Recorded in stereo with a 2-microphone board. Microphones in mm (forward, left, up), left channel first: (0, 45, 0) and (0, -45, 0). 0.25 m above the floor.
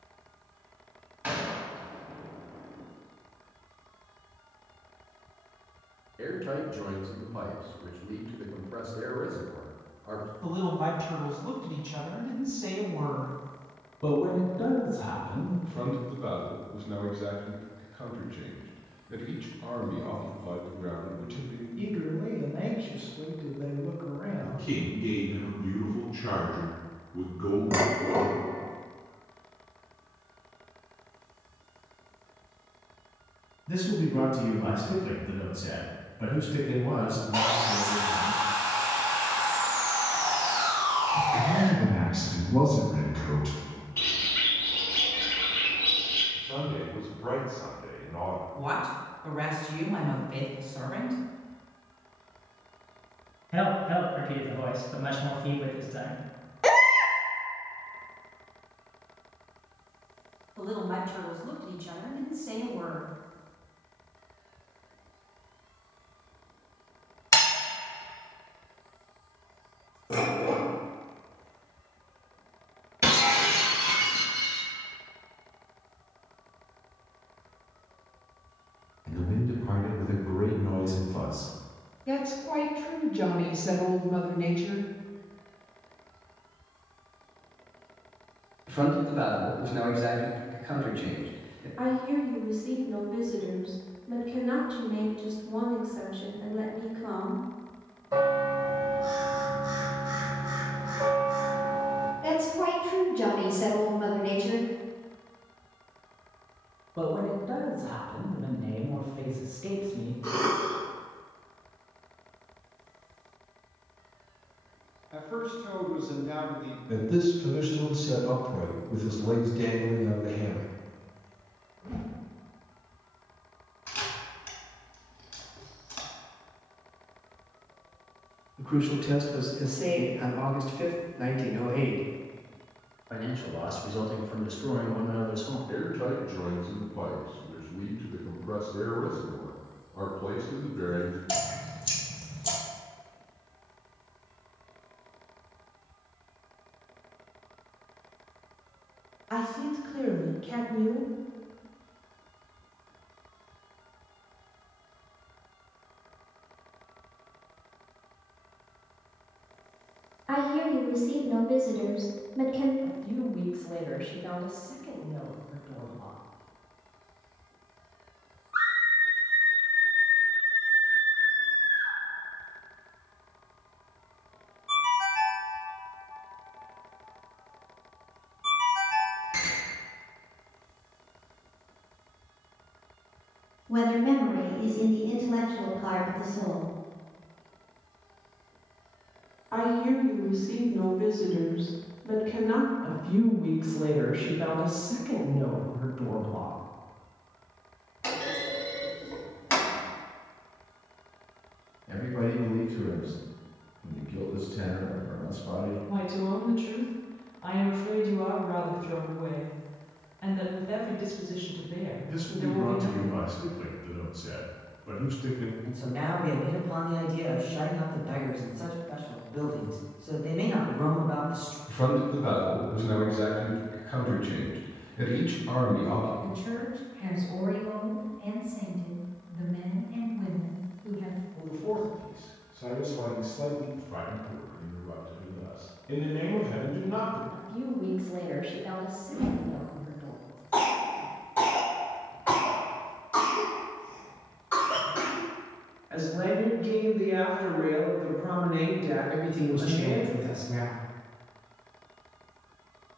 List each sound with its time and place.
1.2 s a gunshot: 20° right (ahead or behind), 0.6 m
6.2 s a man speaking: 35° right (ahead or behind), 1.4 m
10.4 s a woman speaking: 40° right (ahead or behind), 1.8 m
14.0 s a man speaking: 35° left (ahead or behind), 1.4 m
15.6 s a man speaking: 10° right (ahead or behind), 1.0 m
21.8 s a man speaking: 20° right (ahead or behind), 1.0 m
24.4 s a man speaking: 50° left (ahead or behind), 1.5 m
27.7 s dishes clattering: 25° right (ahead or behind), 0.8 m
33.7 s a man speaking: 35° left (ahead or behind), 1.8 m
37.3 s sawing: 40° right (ahead or behind), 1.1 m
41.1 s a man speaking: 5° left (ahead or behind), 1.3 m
44.0 s a bird: 30° left (ahead or behind), 0.7 m
46.3 s a man speaking: 20° left (ahead or behind), 1.0 m
48.6 s a woman speaking: 10° right (ahead or behind), 1.2 m
53.5 s a man speaking: 15° left (ahead or behind), 1.3 m
56.6 s a baby crying: 5° left (ahead or behind), 0.6 m
60.6 s a woman speaking: 30° right (ahead or behind), 1.2 m
67.3 s breaking glass: 40° left (ahead or behind), 1.4 m
70.1 s dishes clattering: 70° left (ahead or behind), 1.7 m
73.0 s breaking glass: 35° right (ahead or behind), 1.2 m
79.1 s a man speaking: 35° left (ahead or behind), 1.1 m
82.1 s a woman speaking: 15° left (ahead or behind), 1.0 m
88.7 s a man speaking: 20° right (ahead or behind), 1.3 m
91.8 s a woman speaking: 15° right (ahead or behind), 1.2 m
98.1 s a bell: 45° right (ahead or behind), 0.7 m
102.2 s a woman speaking: 25° left (ahead or behind), 1.1 m
107.0 s a man speaking: 25° right (ahead or behind), 1.0 m
110.2 s a cough: 30° left (ahead or behind), 1.9 m
115.1 s a man speaking: 15° right (ahead or behind), 0.9 m
116.9 s a man speaking: centre (ahead or behind), 1.3 m
121.8 s a whoosh: 45° right (ahead or behind), 1.5 m
123.9 s a camera shutter: 25° left (ahead or behind), 0.8 m
128.6 s a man speaking: 10° right (ahead or behind), 1.1 m
133.1 s a man speaking: 5° left (ahead or behind), 1.2 m
135.7 s a man speaking: 35° left (ahead or behind), 1.8 m
141.3 s dripping: 80° left, 1.3 m
149.3 s a woman speaking: 5° left (ahead or behind), 1.0 m
160.3 s a woman speaking: 10° right (ahead or behind), 1.4 m
162.8 s a woman speaking: 15° left (ahead or behind), 1.2 m
168.5 s a scream: 35° right (ahead or behind), 1.1 m
174.7 s a ringtone: 5° right (ahead or behind), 0.6 m
179.3 s a clink: 35° right (ahead or behind), 1.6 m
183.7 s a woman speaking: 35° left (ahead or behind), 1.4 m
189.5 s a woman speaking: 15° left (ahead or behind), 1.6 m
192.8 s a woman speaking: 10° right (ahead or behind), 0.9 m
198.0 s a clunk: 30° left (ahead or behind), 1.2 m
201.9 s a man speaking: 30° left (ahead or behind), 1.5 m
205.9 s a woman speaking: 25° left (ahead or behind), 1.4 m
212.1 s a man speaking: centre (ahead or behind), 1.1 m
215.6 s a man speaking: 20° right (ahead or behind), 1.4 m
221.7 s a man speaking: 25° left (ahead or behind), 1.6 m
226.2 s a woman speaking: 20° right (ahead or behind), 1.5 m
231.3 s a man speaking: 25° left (ahead or behind), 1.1 m
233.8 s a man speaking: 30° left (ahead or behind), 1.6 m
237.3 s a woman speaking: 15° right (ahead or behind), 1.1 m
239.1 s a whoosh: 65° right (ahead or behind), 0.7 m
240.5 s a cough: 20° left (ahead or behind), 1.2 m
245.9 s a woman speaking: 30° right (ahead or behind), 1.2 m
249.1 s a man speaking: 15° right (ahead or behind), 1.3 m